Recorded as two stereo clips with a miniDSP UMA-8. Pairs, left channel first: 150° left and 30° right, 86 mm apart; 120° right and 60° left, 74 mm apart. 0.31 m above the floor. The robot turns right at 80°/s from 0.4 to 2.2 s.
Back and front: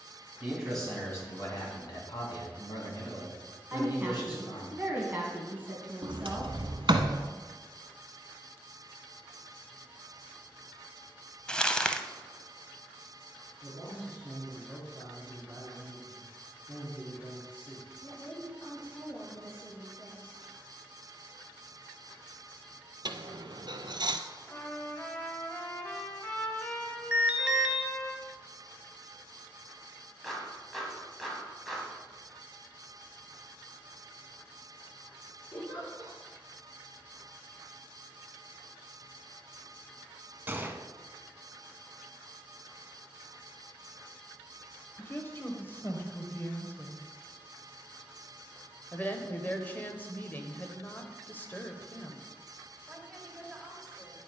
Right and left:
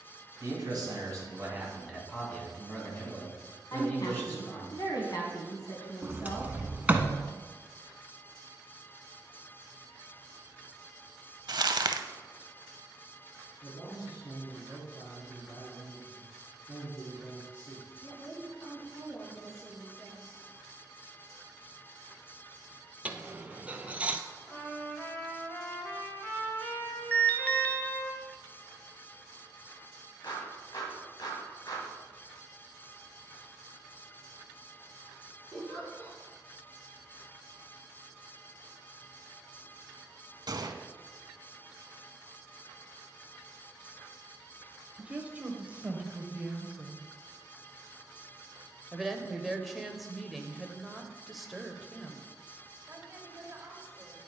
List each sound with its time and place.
0.4 s a man speaking: 35° left, 2.5 m; by 4.7 s straight behind, 2.5 m
3.7 s a woman speaking: 95° right, 2.5 m
6.0 s a sliding door: 5° right, 0.8 m
11.5 s crumpling: 70° left, 0.5 m
13.6 s a man speaking: 105° right, 3.5 m
18.0 s a woman speaking: 160° right, 3 m
23.1 s a dropped coin: 10° right, 0.6 m
24.5 s a trumpet: 165° right, 1.7 m
27.1 s an alarm: 95° right, 0.6 m
30.2 s a clap: 120° right, 1.8 m
35.5 s a giggle: 170° right, 4 m
40.5 s a gunshot: 35° left, 0.7 m
45.0 s a woman speaking: 115° left, 1.2 m
48.9 s a woman speaking: 150° left, 0.9 m
52.9 s a woman speaking: 45° left, 1.6 m